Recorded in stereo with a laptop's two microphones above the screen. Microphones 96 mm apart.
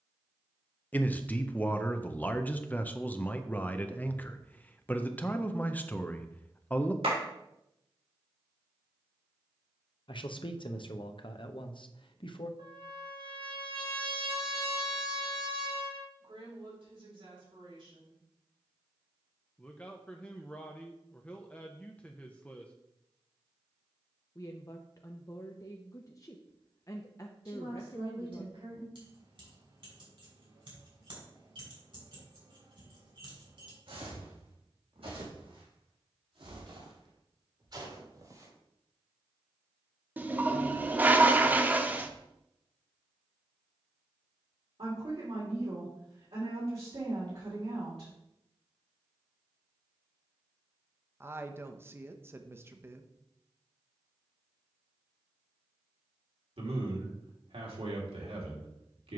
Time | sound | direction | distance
0.9 | a man speaking | 20° left (ahead or behind) | 0.5 m
7.0 | a clap | 80° right | 3 m
10.1 | a man speaking | 60° left (ahead or behind) | 0.6 m
12.6 | a trumpet | 75° right (ahead or behind) | 3.5 m
16.2 | a woman speaking | 70° right (ahead or behind) | 4 m
19.6 | a man speaking | 15° left (ahead or behind) | 0.6 m
24.4 | a woman speaking | 35° left (ahead or behind) | 0.6 m
27.4 | a woman speaking | 70° right (ahead or behind) | 3 m
28.9 | keys jangling | 60° right (ahead or behind) | 3 m
33.9 | footsteps | 75° right (ahead or behind) | 3.5 m
40.2 | a toilet flushing | 20° right (ahead or behind) | 0.5 m
44.8 | a woman speaking | 70° right (ahead or behind) | 2.5 m
51.2 | a woman speaking | 25° right (ahead or behind) | 0.8 m
56.6 | a man speaking | 85° right | 2.5 m